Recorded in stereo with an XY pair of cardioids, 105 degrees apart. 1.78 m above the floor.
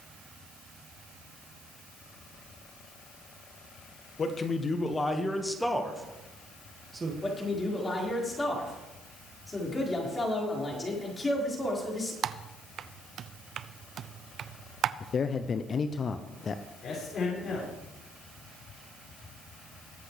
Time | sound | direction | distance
4.2 | a man speaking | 40° left | 1.8 m
7.2 | a man speaking | 20° left | 4.5 m
12.2 | typing on a keyboard | 65° right | 0.6 m
15.0 | a man speaking | 45° left | 0.7 m
16.8 | a man speaking | 50° left | 6 m